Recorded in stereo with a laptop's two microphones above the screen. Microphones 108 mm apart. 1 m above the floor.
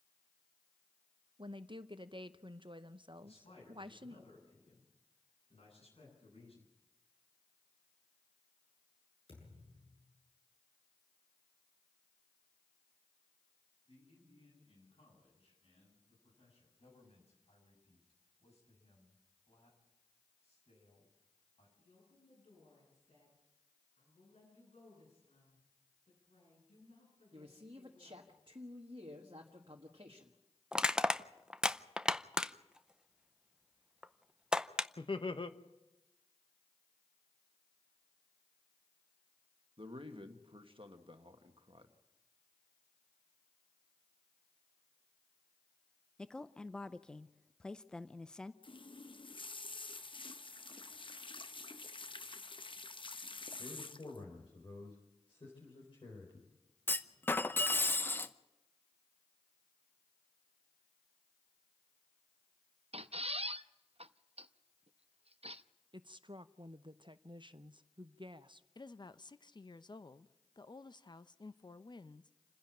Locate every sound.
1.4 s a woman speaking: 45° right (ahead or behind), 0.7 m
3.2 s a man speaking: 70° left (ahead or behind), 9 m
9.3 s a thud: 60° left (ahead or behind), 7.5 m
13.8 s a man speaking: 65° left (ahead or behind), 8.5 m
16.8 s a man speaking: 70° left (ahead or behind), 7 m
21.8 s a woman speaking: 90° left, 9.5 m
27.3 s a man speaking: 50° right (ahead or behind), 1.3 m
30.7 s crushing: 5° right (ahead or behind), 0.6 m
35.0 s laughter: 50° left (ahead or behind), 1.1 m
39.8 s a man speaking: 55° right (ahead or behind), 1.4 m
46.2 s a woman speaking: 10° left (ahead or behind), 0.6 m
48.6 s a running tap: 50° left (ahead or behind), 0.6 m
53.6 s a man speaking: 50° left (ahead or behind), 5 m
56.9 s a clunk: 20° left (ahead or behind), 0.8 m
62.9 s a squeak: 65° right (ahead or behind), 0.6 m
65.9 s a woman speaking: 45° right (ahead or behind), 0.6 m
68.8 s a woman speaking: 45° left (ahead or behind), 0.7 m